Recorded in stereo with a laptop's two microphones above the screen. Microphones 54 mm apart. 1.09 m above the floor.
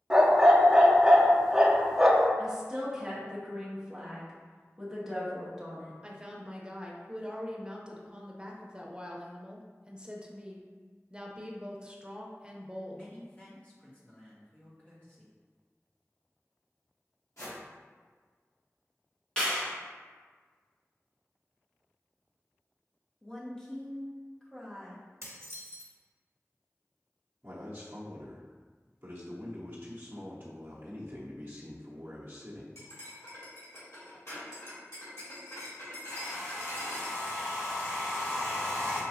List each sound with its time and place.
0.1 s a dog barking: 10° right (ahead or behind), 0.5 m
2.4 s a woman speaking: 5° right (ahead or behind), 1.0 m
6.0 s a woman speaking: 15° right (ahead or behind), 0.6 m
12.9 s a man speaking: 30° left (ahead or behind), 1.0 m
17.4 s a whoosh: 70° left (ahead or behind), 1.4 m
19.4 s a clap: 15° left (ahead or behind), 1.2 m
23.2 s a woman speaking: 15° left (ahead or behind), 0.9 m
25.2 s dishes clattering: 60° right (ahead or behind), 0.9 m
27.4 s a man speaking: 35° right (ahead or behind), 0.8 m
32.8 s cutlery clinking: 80° left, 1.8 m
36.1 s a hair dryer: 60° left (ahead or behind), 1.6 m